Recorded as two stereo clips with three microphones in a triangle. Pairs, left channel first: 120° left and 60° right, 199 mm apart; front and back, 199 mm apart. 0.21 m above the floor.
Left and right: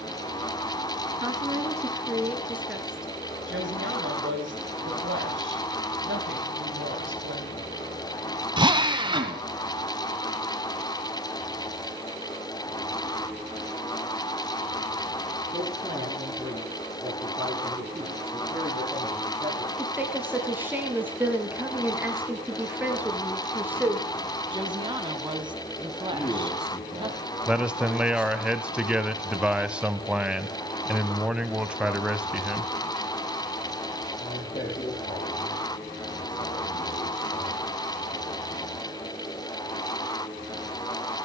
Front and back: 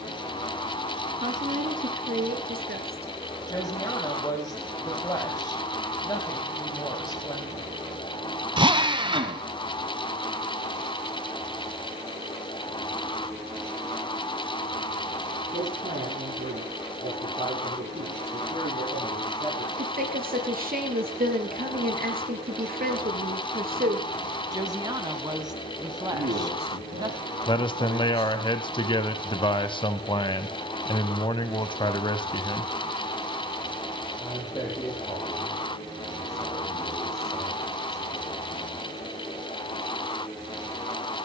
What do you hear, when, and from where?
1.2 s a woman speaking: 125° right, 2 m; by 3.1 s 145° right, 3.5 m
3.5 s a woman speaking: 75° right, 7 m
8.6 s a drill: 120° right, 1.3 m
15.5 s a man speaking: 130° right, 9 m
19.8 s a woman speaking: 140° right, 4 m
24.5 s a woman speaking: 115° right, 2.0 m
26.1 s a man speaking: 145° right, 7 m
27.5 s a man speaking: 20° left, 1.0 m
34.2 s a man speaking: 70° left, 7 m